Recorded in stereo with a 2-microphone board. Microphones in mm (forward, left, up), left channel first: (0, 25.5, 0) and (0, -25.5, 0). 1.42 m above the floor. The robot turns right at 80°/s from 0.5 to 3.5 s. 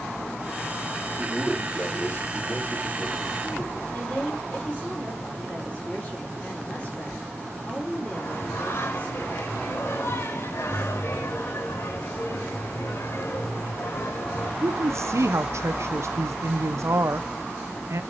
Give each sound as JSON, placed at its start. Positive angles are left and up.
{"t": 1.2, "sound": "a man speaking", "azimuth_deg": -30, "distance_m": 3.5}
{"t": 3.9, "sound": "a woman speaking", "side_deg": 25, "distance_m": 5.5}
{"t": 8.2, "sound": "singing", "side_deg": 55, "distance_m": 1.7}
{"t": 14.6, "sound": "a woman speaking", "side_deg": -65, "distance_m": 0.7}